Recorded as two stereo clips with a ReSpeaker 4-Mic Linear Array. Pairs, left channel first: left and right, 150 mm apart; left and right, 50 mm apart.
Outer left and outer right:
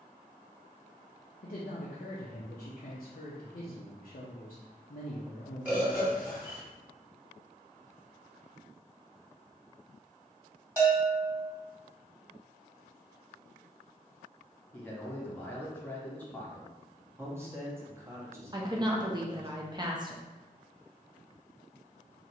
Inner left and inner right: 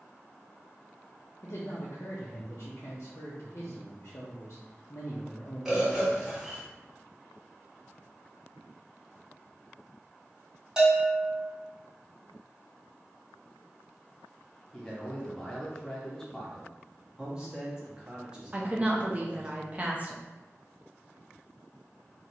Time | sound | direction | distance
1.4 | a man speaking | 65° left (ahead or behind) | 0.7 m
5.7 | a bird | 10° right (ahead or behind) | 1.8 m
10.8 | a bell | 15° right (ahead or behind) | 1.9 m
14.7 | a man speaking | 10° left (ahead or behind) | 1.3 m
17.2 | a man speaking | 15° right (ahead or behind) | 1.0 m
18.5 | a woman speaking | 30° right (ahead or behind) | 0.7 m